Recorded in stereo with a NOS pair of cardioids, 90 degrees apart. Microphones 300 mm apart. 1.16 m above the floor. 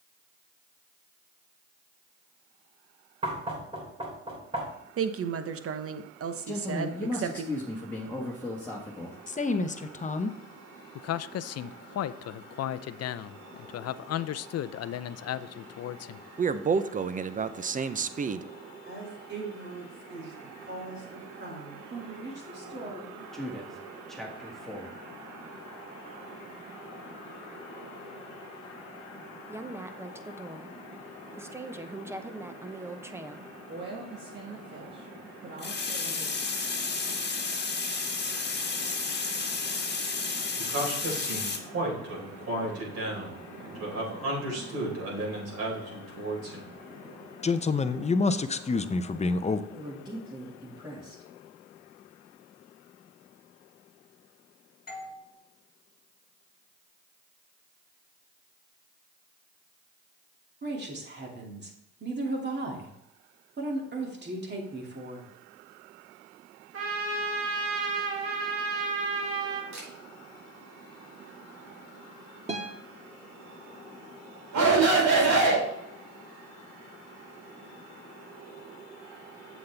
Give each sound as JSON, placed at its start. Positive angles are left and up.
{"t": 3.2, "sound": "knocking", "azimuth_deg": -20, "distance_m": 3.0}
{"t": 5.0, "sound": "a woman speaking", "azimuth_deg": -50, "distance_m": 0.9}
{"t": 6.5, "sound": "a man speaking", "azimuth_deg": 5, "distance_m": 1.6}
{"t": 9.3, "sound": "a woman speaking", "azimuth_deg": 25, "distance_m": 0.8}
{"t": 10.9, "sound": "a man speaking", "azimuth_deg": 55, "distance_m": 0.5}
{"t": 16.4, "sound": "a man speaking", "azimuth_deg": -30, "distance_m": 0.6}
{"t": 18.9, "sound": "a woman speaking", "azimuth_deg": -40, "distance_m": 4.5}
{"t": 21.9, "sound": "a woman speaking", "azimuth_deg": -35, "distance_m": 2.5}
{"t": 23.3, "sound": "a man speaking", "azimuth_deg": 0, "distance_m": 1.8}
{"t": 29.5, "sound": "a woman speaking", "azimuth_deg": -10, "distance_m": 0.8}
{"t": 33.7, "sound": "a woman speaking", "azimuth_deg": -35, "distance_m": 1.7}
{"t": 35.6, "sound": "a running tap", "azimuth_deg": 35, "distance_m": 1.5}
{"t": 40.6, "sound": "a man speaking", "azimuth_deg": -55, "distance_m": 4.5}
{"t": 47.4, "sound": "a man speaking", "azimuth_deg": 20, "distance_m": 0.6}
{"t": 49.7, "sound": "a woman speaking", "azimuth_deg": -15, "distance_m": 2.5}
{"t": 54.9, "sound": "a doorbell", "azimuth_deg": 35, "distance_m": 1.6}
{"t": 60.6, "sound": "a woman speaking", "azimuth_deg": -35, "distance_m": 2.5}
{"t": 66.7, "sound": "a trumpet", "azimuth_deg": -50, "distance_m": 1.8}
{"t": 69.7, "sound": "a camera shutter", "azimuth_deg": -60, "distance_m": 3.5}
{"t": 72.5, "sound": "a guitar", "azimuth_deg": -20, "distance_m": 1.6}
{"t": 74.5, "sound": "a shout", "azimuth_deg": -70, "distance_m": 4.5}